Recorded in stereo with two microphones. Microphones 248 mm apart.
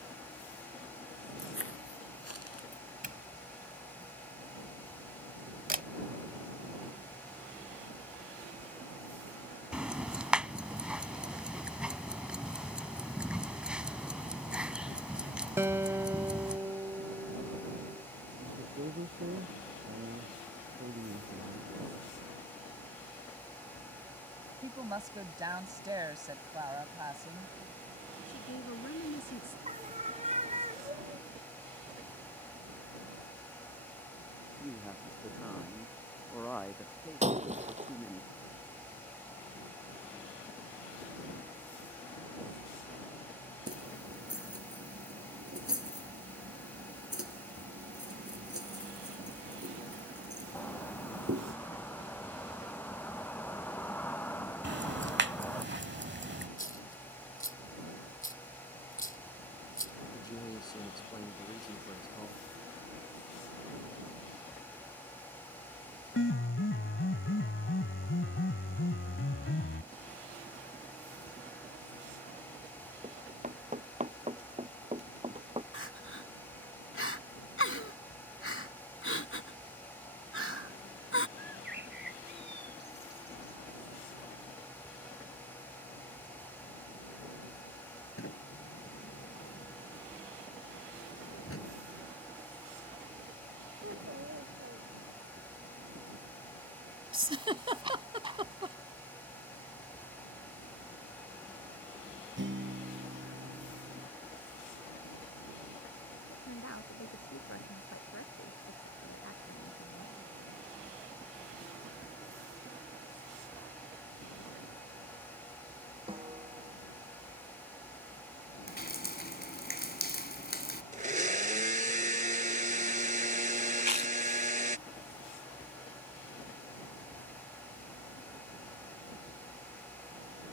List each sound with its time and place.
1.4 s footsteps: 45° left (ahead or behind); by 2.6 s 75° left (ahead or behind)
2.7 s a doorbell: 35° right (ahead or behind)
5.7 s a camera shutter: 35° right (ahead or behind)
9.7 s ticking: 5° right (ahead or behind)
15.6 s a guitar: 10° right (ahead or behind)
18.4 s a man speaking: 50° right (ahead or behind)
24.6 s a woman speaking: 15° right (ahead or behind)
28.3 s a woman speaking: 60° left (ahead or behind)
29.6 s a scream: 30° right (ahead or behind)
34.6 s a woman speaking: 5° left (ahead or behind)
37.2 s breaking glass: 25° right (ahead or behind)
43.7 s keys jangling: 65° right (ahead or behind)
50.5 s a bird: 10° left (ahead or behind)
54.6 s ticking: 45° right (ahead or behind)
56.6 s a dropped coin: 35° left (ahead or behind)
60.1 s a man speaking: 15° left (ahead or behind)
66.1 s a piano: 55° left (ahead or behind)
73.0 s running footsteps: 30° right (ahead or behind); by 75.6 s 20° right (ahead or behind)
75.7 s crying: 60° left (ahead or behind)
81.4 s a bird: 45° right (ahead or behind)
88.2 s a sliding door: 65° left (ahead or behind)
93.8 s a child speaking: 55° right (ahead or behind)
97.1 s a giggle: 20° right (ahead or behind)
102.4 s a guitar: 50° right (ahead or behind)
106.3 s a woman speaking: 70° left (ahead or behind)
116.1 s a snare drum: 20° right (ahead or behind)
118.7 s dripping: 40° left (ahead or behind)
120.9 s a blender: 35° right (ahead or behind)
123.8 s chewing: 45° left (ahead or behind)